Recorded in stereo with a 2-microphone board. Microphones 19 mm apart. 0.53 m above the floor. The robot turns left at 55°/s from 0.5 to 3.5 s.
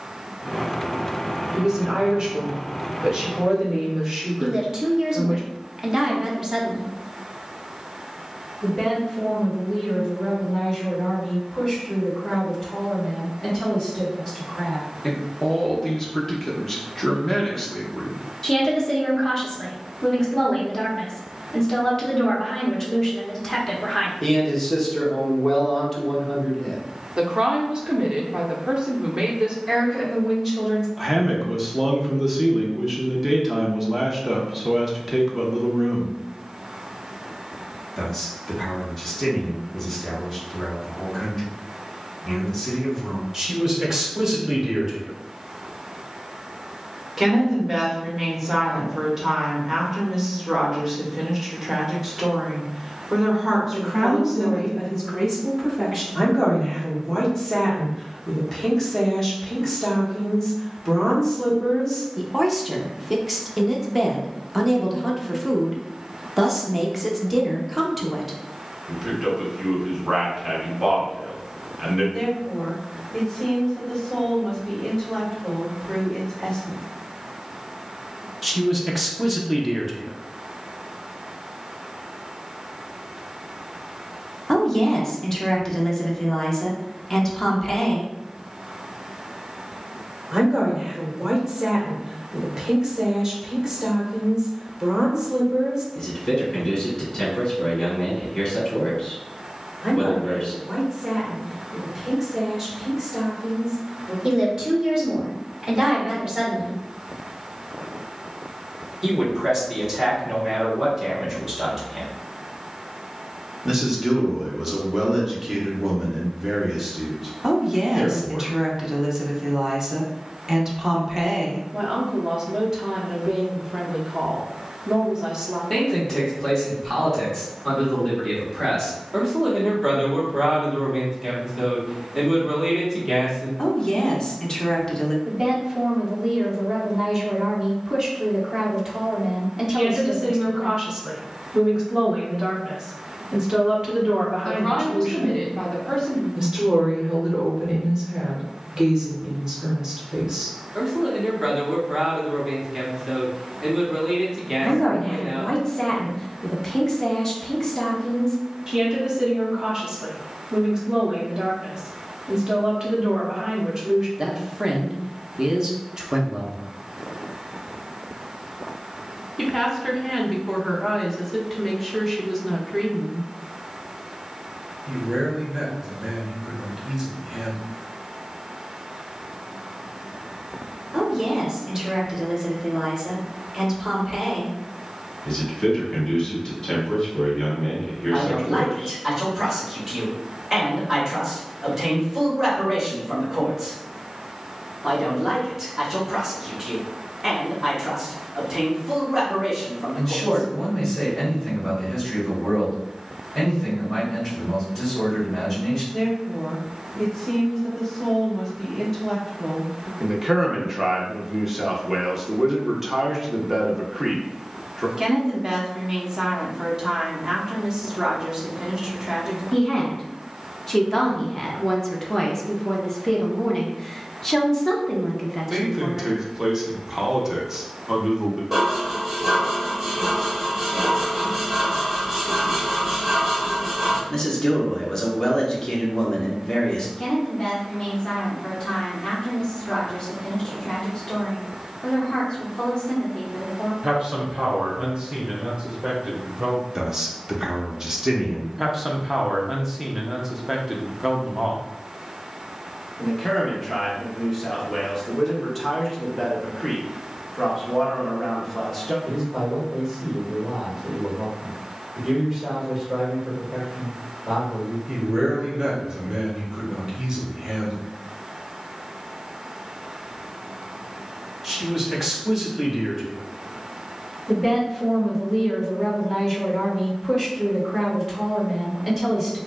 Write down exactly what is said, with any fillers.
He was an Irishwoman, but she bore the name of Schubert. He lived two years more and died rather suddenly. The bent form of the leader of the rebel National Army pushed through the crowd of taller men until he stood next to Crabbe. In all these particulars, Germanics they were. She entered the sitting room cautiously, moving slowly in the darkness, and stole up to the door behind which Lucian and the detective were hiding. He and his sister own well on to one hundred head. The crime was committed by the person who made this. Erica and the Wynn children. A hammock was slung from the ceiling, which in the daytime was lashed up so as to take but little room. Thus, the power of Justinian was established throughout the whole country and the city of Rome. She was exquisitely dear to him. Kenneth and Beth remained silent for a time after Missus Rogers had finished her tragic story, for their hearts were full of sympathy. The crowning glory of his graceful perfection. I'm going to have a white satin with a pink sash, pink stockings, bronze slippers. The oyster, fixed in its bed, unable to hunt for food, thus makes its dinner come to it. He picked up a few of his ragtag bobtail, and they... Therefore, it seems that the soul must be intellectual through its essence. She was exquisitely dear to him. Oh yes, interrupted Elizabeth Eliza, and Pompeii. I'm going to have a white satin with a pink sash, pink stockings, bronze slippers. Is it fit or conducive to temperance for a young man to hear such words? I'm Whether going verse. to have a white satin with a pink sash, pink stockings. He lived two years more and died rather suddenly. He would press the attack no matter what damage was done to him. Missus Gilroy was a well-educated woman and very astute. Oh yes, Therefore, interrupted Elizabeth Eliza, and Pompeii. My uncle lost no time in obeying the friendly call, nor was I slack. Same thing takes place in politics, under the liberty of the press. Ursula and her brother were proud of the romantic episode and would relate it to Gaston. Oh yes, interrupted Elizabeth. The bent form of the leader of the rebel Nigerid army pushed through the crowd of taller men until he entered the sitting room cautiously, moving slowly in the darkness, and stole up to the door behind which Lucian... The crime was committed by the person who... Mister Lorry held it open in his hand, gazing in his earnest face. Ursula and her brother were proud of the romantic episode and would relate it to Gaston. I'm going to have a white satin with a pink sash, pink stockings. She entered the sitting room cautiously, moving slowly in the darkness, and stole up to the door behind which Lucian... That friend is Twemlow. He passed her hand before her eyes as if to make sure she was not dreaming. He rarely met with a man he could not easily handle. Oh yes, interrupted Elizabeth Eliza, and Pompeii. Is it fit or conducive to temperance for a young man to hear I such words? I don't like it. I shall prosecute you, and, I trust, obtain full reparation from the courts. I don't like it. I shall prosecute you, and, I trust, obtain full reparation from the In courts. In short, one may say anything about the history of the world, anything that might enter the most disordered imagination. Therefore, it seems that the soul must be intellectual. In the Karaman tribe of New South Wales, the wizard retires to the bed of a creek. Kenneth and Beth remained silent for a time after Missus Rogers had finished her tragic... He had. She thought he had, once or twice before this fatal morning, shown something like affection for her. Same thing takes place in politics, under the... Missus Gilroy was a well-educated woman and very... Kenneth and Beth remained silent for a time after Missus Rogers had finished her tragic story, for their hearts were full of sympathy for the poor... Perhaps some power, unseen and unsuspected, compelled... Thus, the power of Justinian... Perhaps some power, unseen and unsuspected, compelled them all. In the Karaman tribe of New South Wales, the wizard retires to the bed of a creek, drops water on a round flat stone... It is by what they see in your lives that you will help them. If you yourselves are striving for perfection, God will... He rarely met with a man he could not easily handle. She was exquisitely dear to him. The bent form of the leader of the rebel Nigerid army pushed through the crowd of taller men until he stood...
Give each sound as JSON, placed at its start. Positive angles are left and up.
{"t": 1.5, "sound": "a woman speaking", "azimuth_deg": -45, "distance_m": 1.4}
{"t": 4.4, "sound": "a woman speaking", "side_deg": -35, "distance_m": 0.8}
{"t": 8.6, "sound": "a woman speaking", "side_deg": 30, "distance_m": 1.8}
{"t": 15.0, "sound": "a man speaking", "side_deg": 20, "distance_m": 0.7}
{"t": 18.4, "sound": "a woman speaking", "side_deg": 20, "distance_m": 1.2}
{"t": 24.2, "sound": "a man speaking", "side_deg": 15, "distance_m": 0.9}
{"t": 27.2, "sound": "a woman speaking", "side_deg": -45, "distance_m": 0.8}
{"t": 29.7, "sound": "a woman speaking", "side_deg": -10, "distance_m": 1.7}
{"t": 31.0, "sound": "a man speaking", "side_deg": -5, "distance_m": 0.7}
{"t": 38.0, "sound": "a man speaking", "side_deg": 20, "distance_m": 1.2}
{"t": 43.3, "sound": "a man speaking", "side_deg": -25, "distance_m": 1.3}
{"t": 47.2, "sound": "a woman speaking", "side_deg": -15, "distance_m": 1.3}
{"t": 53.7, "sound": "a woman speaking", "side_deg": -5, "distance_m": 1.7}
{"t": 56.1, "sound": "a woman speaking", "side_deg": 20, "distance_m": 1.3}
{"t": 62.2, "sound": "a woman speaking", "side_deg": -5, "distance_m": 0.7}
{"t": 68.9, "sound": "a man speaking", "side_deg": -25, "distance_m": 1.9}
{"t": 72.1, "sound": "a woman speaking", "side_deg": 25, "distance_m": 2.0}
{"t": 78.4, "sound": "a man speaking", "side_deg": 0, "distance_m": 0.6}
{"t": 84.5, "sound": "a woman speaking", "side_deg": 25, "distance_m": 0.8}
{"t": 90.3, "sound": "a woman speaking", "side_deg": -30, "distance_m": 1.1}
{"t": 96.0, "sound": "a man speaking", "side_deg": 35, "distance_m": 1.8}
{"t": 99.8, "sound": "a woman speaking", "side_deg": -15, "distance_m": 1.5}
{"t": 104.2, "sound": "a woman speaking", "side_deg": -30, "distance_m": 1.3}
{"t": 109.0, "sound": "a man speaking", "side_deg": -20, "distance_m": 1.8}
{"t": 113.7, "sound": "a man speaking", "side_deg": -15, "distance_m": 1.0}
{"t": 117.4, "sound": "a woman speaking", "side_deg": -20, "distance_m": 0.8}
{"t": 121.7, "sound": "a woman speaking", "side_deg": -30, "distance_m": 0.8}
{"t": 125.7, "sound": "a man speaking", "side_deg": 20, "distance_m": 1.0}
{"t": 129.1, "sound": "a man speaking", "side_deg": -5, "distance_m": 1.4}
{"t": 133.6, "sound": "a woman speaking", "side_deg": 40, "distance_m": 0.9}
{"t": 135.2, "sound": "a woman speaking", "side_deg": -20, "distance_m": 1.1}
{"t": 139.7, "sound": "a woman speaking", "side_deg": -30, "distance_m": 1.9}
{"t": 144.4, "sound": "a woman speaking", "side_deg": 30, "distance_m": 1.2}
{"t": 146.3, "sound": "a woman speaking", "side_deg": -25, "distance_m": 1.4}
{"t": 150.8, "sound": "a man speaking", "side_deg": -15, "distance_m": 1.1}
{"t": 154.6, "sound": "a woman speaking", "side_deg": 25, "distance_m": 0.7}
{"t": 158.7, "sound": "a woman speaking", "side_deg": -30, "distance_m": 0.8}
{"t": 164.2, "sound": "a man speaking", "side_deg": -30, "distance_m": 0.7}
{"t": 169.4, "sound": "a woman speaking", "side_deg": 10, "distance_m": 0.8}
{"t": 174.9, "sound": "a man speaking", "side_deg": -25, "distance_m": 1.8}
{"t": 180.9, "sound": "a woman speaking", "side_deg": -20, "distance_m": 1.5}
{"t": 185.2, "sound": "a man speaking", "side_deg": 35, "distance_m": 1.6}
{"t": 188.1, "sound": "a man speaking", "side_deg": -10, "distance_m": 2.0}
{"t": 194.8, "sound": "a man speaking", "side_deg": -15, "distance_m": 1.2}
{"t": 199.9, "sound": "a man speaking", "side_deg": 20, "distance_m": 2.0}
{"t": 205.9, "sound": "a woman speaking", "side_deg": 15, "distance_m": 0.9}
{"t": 210.0, "sound": "a man speaking", "side_deg": -10, "distance_m": 0.8}
{"t": 215.0, "sound": "a woman speaking", "side_deg": -30, "distance_m": 0.9}
{"t": 219.5, "sound": "a woman speaking", "side_deg": 25, "distance_m": 0.7}
{"t": 225.5, "sound": "a man speaking", "side_deg": -20, "distance_m": 0.8}
{"t": 228.5, "sound": "dishes clattering", "side_deg": -15, "distance_m": 1.5}
{"t": 234.1, "sound": "a man speaking", "side_deg": 40, "distance_m": 0.9}
{"t": 237.0, "sound": "a woman speaking", "side_deg": 45, "distance_m": 1.0}
{"t": 243.8, "sound": "a man speaking", "side_deg": -45, "distance_m": 1.0}
{"t": 246.8, "sound": "a man speaking", "side_deg": -25, "distance_m": 0.8}
{"t": 248.6, "sound": "a man speaking", "side_deg": -15, "distance_m": 0.6}
{"t": 253.0, "sound": "a man speaking", "side_deg": 10, "distance_m": 1.1}
{"t": 259.1, "sound": "a man speaking", "side_deg": -15, "distance_m": 1.8}
{"t": 264.9, "sound": "a man speaking", "side_deg": -35, "distance_m": 1.4}
{"t": 271.4, "sound": "a man speaking", "side_deg": -5, "distance_m": 1.6}
{"t": 274.3, "sound": "a woman speaking", "side_deg": 0, "distance_m": 1.7}